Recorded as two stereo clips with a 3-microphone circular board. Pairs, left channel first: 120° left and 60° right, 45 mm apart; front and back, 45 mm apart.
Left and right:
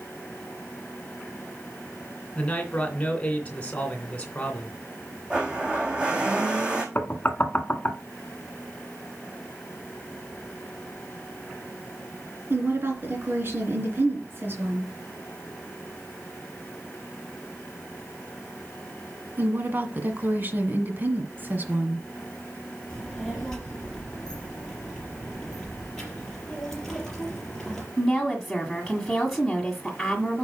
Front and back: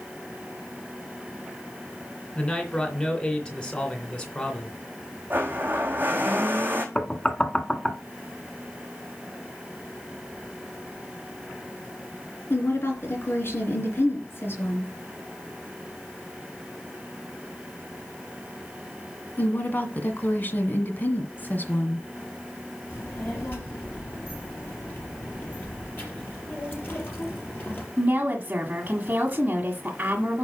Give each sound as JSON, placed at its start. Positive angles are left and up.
{"t": 2.4, "sound": "a man speaking", "azimuth_deg": 60, "distance_m": 2.5}
{"t": 5.3, "sound": "a blender", "azimuth_deg": -130, "distance_m": 2.0}
{"t": 7.0, "sound": "knocking", "azimuth_deg": 75, "distance_m": 1.2}
{"t": 12.5, "sound": "a woman speaking", "azimuth_deg": -25, "distance_m": 3.5}
{"t": 19.4, "sound": "a woman speaking", "azimuth_deg": -30, "distance_m": 1.6}
{"t": 22.9, "sound": "a child speaking", "azimuth_deg": 40, "distance_m": 4.0}
{"t": 28.0, "sound": "a woman speaking", "azimuth_deg": -155, "distance_m": 1.7}